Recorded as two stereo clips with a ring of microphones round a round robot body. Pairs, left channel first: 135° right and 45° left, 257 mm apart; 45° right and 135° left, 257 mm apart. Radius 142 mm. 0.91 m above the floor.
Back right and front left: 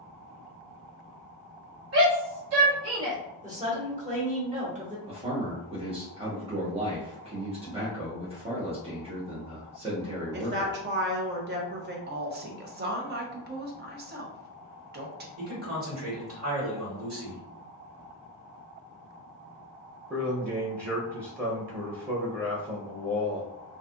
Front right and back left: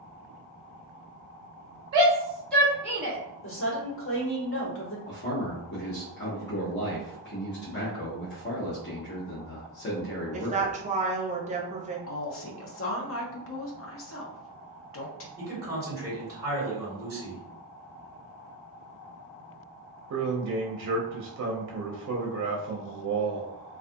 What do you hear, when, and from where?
1.9 s a shout: 65° left, 1.0 m; by 3.2 s 5° left, 0.8 m
3.4 s a woman speaking: 15° right, 1.4 m
5.1 s a man speaking: 15° right, 0.8 m
10.3 s a woman speaking: 80° left, 0.8 m
12.1 s a woman speaking: 5° right, 0.7 m
15.4 s a man speaking: 60° left, 1.7 m
20.1 s a man speaking: 125° left, 0.6 m